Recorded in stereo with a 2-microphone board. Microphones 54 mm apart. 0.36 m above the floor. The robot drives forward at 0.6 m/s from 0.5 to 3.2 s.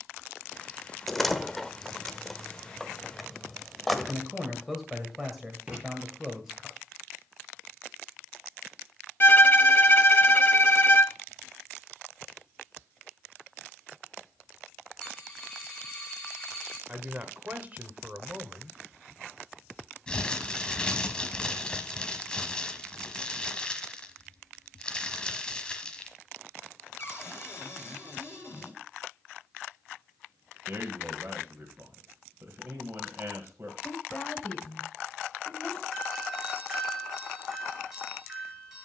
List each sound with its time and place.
1.1 s a door slam: 5° left (ahead or behind), 0.9 m
4.1 s a man speaking: 5° right (ahead or behind), 1.6 m
5.7 s writing: 15° right (ahead or behind), 7 m
9.2 s a violin: 40° left (ahead or behind), 0.6 m
15.0 s a dropped coin: 15° left (ahead or behind), 4.5 m
16.9 s a man speaking: 30° right (ahead or behind), 1.1 m
20.1 s crumpling: 20° left (ahead or behind), 1.3 m
27.0 s a cupboard door: 40° left (ahead or behind), 7 m
30.7 s a man speaking: 40° right (ahead or behind), 2 m
33.8 s a woman speaking: 30° left (ahead or behind), 1.6 m
35.9 s a doorbell: 10° right (ahead or behind), 7.5 m